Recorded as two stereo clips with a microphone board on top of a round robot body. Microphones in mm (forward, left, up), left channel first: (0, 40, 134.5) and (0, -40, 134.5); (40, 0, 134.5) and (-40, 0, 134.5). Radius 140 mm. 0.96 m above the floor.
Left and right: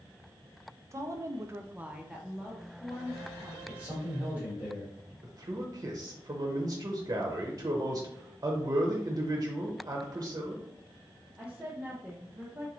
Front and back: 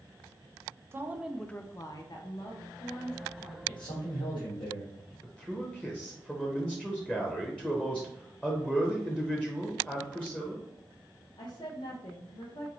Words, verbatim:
Solomon would reply that love forms a harmony. It's something held him there. Through a kiss from a minstrel's gallery to a most unworthy individual, Aunt Priscilla? I said nothing, reflecting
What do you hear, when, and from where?
0.9 s a woman speaking: 130° right, 0.6 m; by 3.6 s 10° left, 1.5 m
3.7 s a man speaking: 15° right, 1.2 m
5.2 s a man speaking: 70° right, 0.8 m
11.4 s a woman speaking: 15° right, 0.8 m